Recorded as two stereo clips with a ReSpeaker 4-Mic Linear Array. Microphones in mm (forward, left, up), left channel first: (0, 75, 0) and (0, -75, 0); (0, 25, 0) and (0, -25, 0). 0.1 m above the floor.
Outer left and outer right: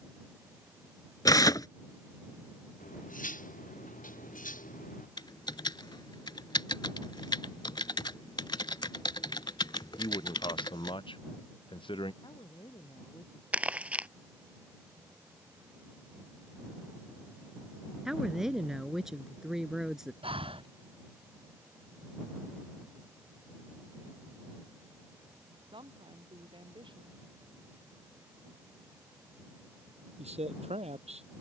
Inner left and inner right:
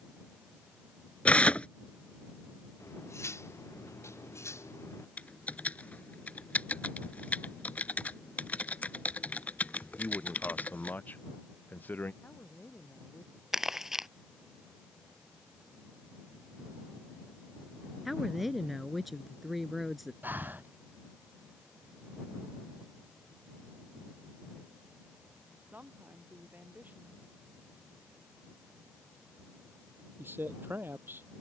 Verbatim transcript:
You wouldn't cost them much, considering... How were they to know which of the three roads that... Sometimes it was ambition. He set traps.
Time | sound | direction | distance
1.2 | tearing paper | 25° left (ahead or behind) | ?
2.8 | cutlery clinking | 65° left (ahead or behind) | ?
5.2 | typing on a keyboard | 30° left (ahead or behind) | ?
10.0 | a man speaking | 35° left (ahead or behind) | ?
12.2 | a woman speaking | 30° left (ahead or behind) | ?
13.5 | crumpling | 10° right (ahead or behind) | ?
18.1 | a woman speaking | 5° right (ahead or behind) | ?
20.2 | breathing | 35° right (ahead or behind) | ?
25.7 | a woman speaking | 35° right (ahead or behind) | ?
30.2 | a man speaking | 45° right (ahead or behind) | ?